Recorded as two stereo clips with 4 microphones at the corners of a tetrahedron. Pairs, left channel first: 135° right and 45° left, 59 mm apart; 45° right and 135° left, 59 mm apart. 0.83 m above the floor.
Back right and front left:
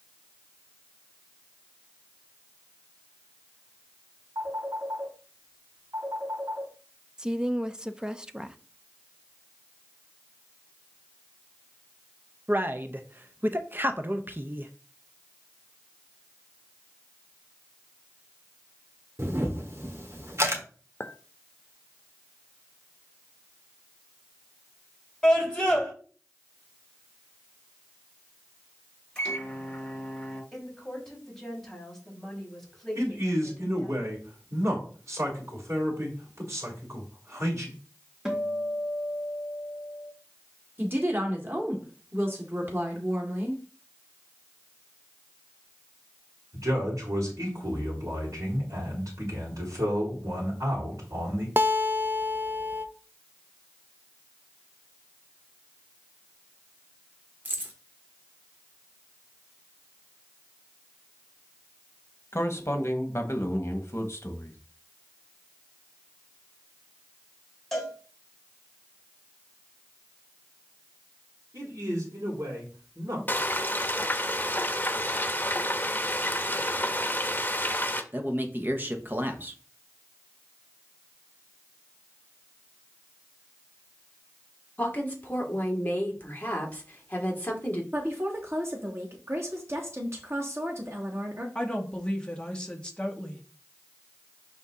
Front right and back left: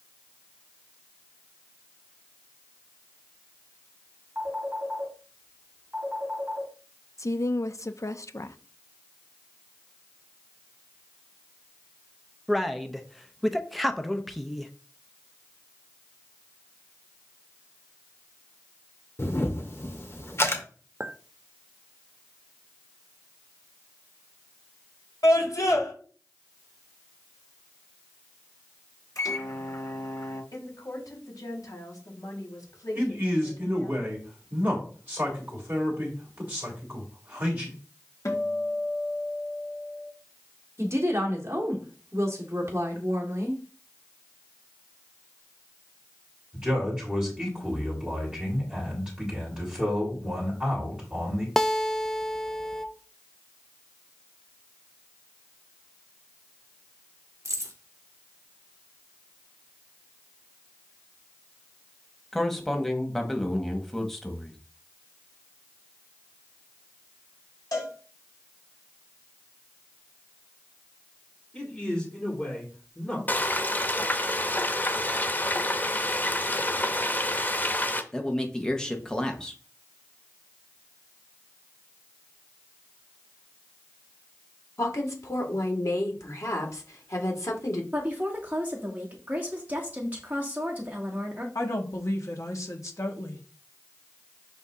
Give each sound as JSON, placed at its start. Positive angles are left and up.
{"t": 4.3, "sound": "a phone ringing", "azimuth_deg": 70, "distance_m": 5.5}
{"t": 7.2, "sound": "a woman speaking", "azimuth_deg": -30, "distance_m": 0.6}
{"t": 12.5, "sound": "a man speaking", "azimuth_deg": 45, "distance_m": 0.7}
{"t": 19.2, "sound": "a camera shutter", "azimuth_deg": 0, "distance_m": 1.5}
{"t": 21.0, "sound": "a clink", "azimuth_deg": 170, "distance_m": 0.6}
{"t": 25.2, "sound": "a scream", "azimuth_deg": -65, "distance_m": 3.5}
{"t": 29.1, "sound": "a microwave", "azimuth_deg": -60, "distance_m": 5.5}
{"t": 30.5, "sound": "a woman speaking", "azimuth_deg": -55, "distance_m": 4.5}
{"t": 33.0, "sound": "a man speaking", "azimuth_deg": 80, "distance_m": 4.0}
{"t": 38.2, "sound": "a guitar", "azimuth_deg": -35, "distance_m": 1.6}
{"t": 40.8, "sound": "a woman speaking", "azimuth_deg": 95, "distance_m": 1.8}
{"t": 46.5, "sound": "a man speaking", "azimuth_deg": 60, "distance_m": 3.5}
{"t": 51.6, "sound": "a guitar", "azimuth_deg": 35, "distance_m": 0.6}
{"t": 57.5, "sound": "keys jangling", "azimuth_deg": 105, "distance_m": 1.4}
{"t": 62.3, "sound": "a man speaking", "azimuth_deg": -125, "distance_m": 1.3}
{"t": 67.7, "sound": "a cowbell", "azimuth_deg": -50, "distance_m": 4.0}
{"t": 71.5, "sound": "a man speaking", "azimuth_deg": 35, "distance_m": 2.5}
{"t": 73.3, "sound": "frying", "azimuth_deg": -95, "distance_m": 0.6}
{"t": 78.1, "sound": "a man speaking", "azimuth_deg": 25, "distance_m": 1.1}
{"t": 84.8, "sound": "a woman speaking", "azimuth_deg": -75, "distance_m": 2.0}
{"t": 87.9, "sound": "a woman speaking", "azimuth_deg": 80, "distance_m": 2.0}
{"t": 91.5, "sound": "a woman speaking", "azimuth_deg": -60, "distance_m": 1.7}